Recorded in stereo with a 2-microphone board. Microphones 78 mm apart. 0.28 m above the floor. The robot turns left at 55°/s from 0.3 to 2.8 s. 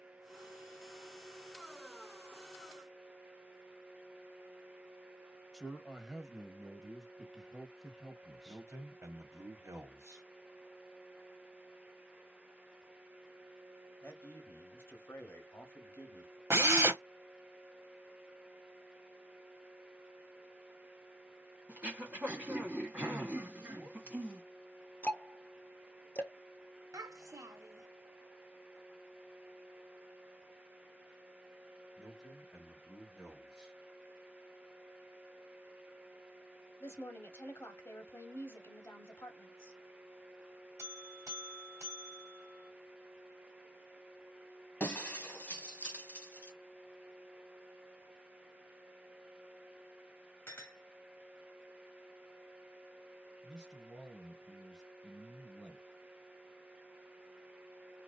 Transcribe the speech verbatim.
Sir, I have no motive but to help the helpless. Milton and the Blue Hills. That evening, Mister Freire offered Gilbert. Milton and the Blue Hills. This morning at ten o'clock, they were playing music in Madame's apartments. Mister Wallen appears in a new light.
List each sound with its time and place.
5.5 s a man speaking: centre (ahead or behind), 1.1 m
8.4 s a man speaking: 40° right (ahead or behind), 1.7 m
14.0 s a man speaking: 30° left (ahead or behind), 1.1 m
16.5 s a drill: 35° right (ahead or behind), 0.5 m
21.7 s throat clearing: 20° right (ahead or behind), 1.5 m
25.0 s ticking: 20° left (ahead or behind), 0.9 m
26.9 s a child speaking: 45° right (ahead or behind), 1.4 m
32.0 s a man speaking: 5° right (ahead or behind), 1.9 m
36.8 s a woman speaking: 30° left (ahead or behind), 1.1 m
40.8 s a buzzer: 35° right (ahead or behind), 1.8 m
44.8 s breaking glass: 20° left (ahead or behind), 1.2 m
50.5 s a clink: 25° left (ahead or behind), 1.2 m
53.4 s a man speaking: 5° left (ahead or behind), 2.5 m